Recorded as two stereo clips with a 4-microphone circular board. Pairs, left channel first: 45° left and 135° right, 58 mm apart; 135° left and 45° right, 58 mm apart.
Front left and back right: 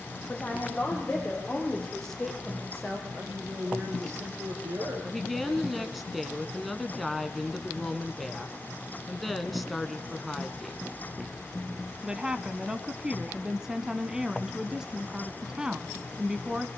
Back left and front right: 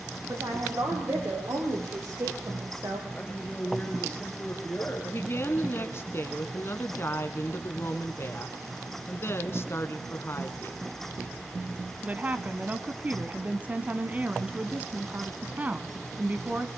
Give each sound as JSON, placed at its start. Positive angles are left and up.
{"t": 0.3, "sound": "a woman speaking", "azimuth_deg": -25, "distance_m": 9.0}
{"t": 3.1, "sound": "a man speaking", "azimuth_deg": -150, "distance_m": 4.0}
{"t": 5.0, "sound": "a woman speaking", "azimuth_deg": 135, "distance_m": 1.4}
{"t": 12.0, "sound": "a woman speaking", "azimuth_deg": -70, "distance_m": 1.2}